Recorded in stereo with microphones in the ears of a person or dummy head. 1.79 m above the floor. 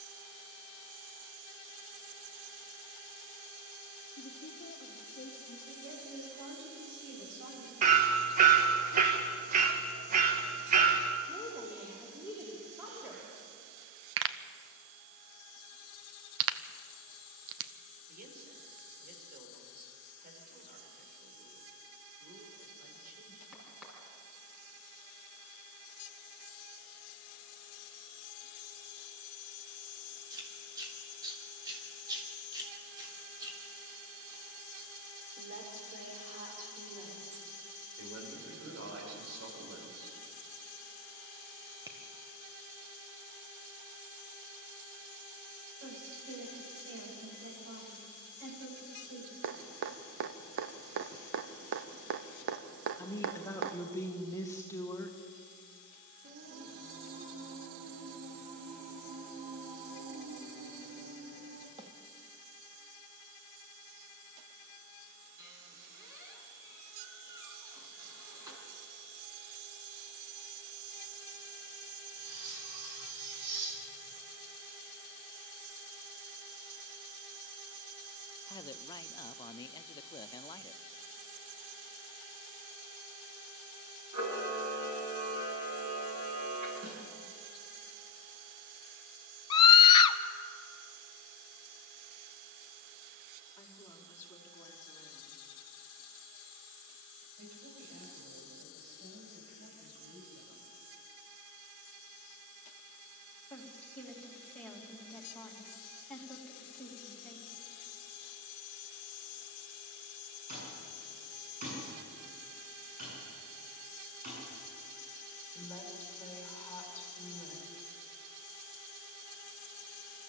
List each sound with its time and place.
4.2 s a woman speaking: 50° left (ahead or behind), 1.5 m
5.7 s a woman speaking: 65° right (ahead or behind), 8 m
7.8 s hammering: 45° right (ahead or behind), 1.5 m
11.3 s a woman speaking: 10° right (ahead or behind), 3.5 m
14.2 s a pop: 65° right (ahead or behind), 0.6 m
18.1 s a man speaking: 50° right (ahead or behind), 5 m
23.5 s a crack: centre (ahead or behind), 5 m
30.3 s chewing: 25° right (ahead or behind), 3.5 m
35.4 s a woman speaking: 35° right (ahead or behind), 6.5 m
38.0 s a man speaking: 85° right, 7 m
41.9 s tapping: 20° right (ahead or behind), 1.6 m
45.8 s a woman speaking: 70° right (ahead or behind), 8.5 m
49.4 s dripping: 60° right (ahead or behind), 0.9 m
53.0 s a woman speaking: 20° left (ahead or behind), 1.8 m
56.2 s singing: 40° right (ahead or behind), 2.5 m
61.8 s a bird: 25° right (ahead or behind), 1.9 m
65.4 s a squeak: 15° right (ahead or behind), 4 m
72.2 s cutlery clinking: 75° right (ahead or behind), 4.5 m
78.5 s a man speaking: 25° left (ahead or behind), 0.6 m
84.1 s a camera shutter: 40° right (ahead or behind), 6.5 m
86.8 s a snare drum: 70° right (ahead or behind), 6 m
89.5 s a scream: 25° left (ahead or behind), 0.6 m
93.6 s a woman speaking: 20° left (ahead or behind), 4.5 m
97.4 s a woman speaking: 55° right (ahead or behind), 8 m
103.5 s a woman speaking: 10° left (ahead or behind), 2.5 m
110.5 s an alarm clock: 45° right (ahead or behind), 7.5 m
115.5 s a woman speaking: 15° left (ahead or behind), 6 m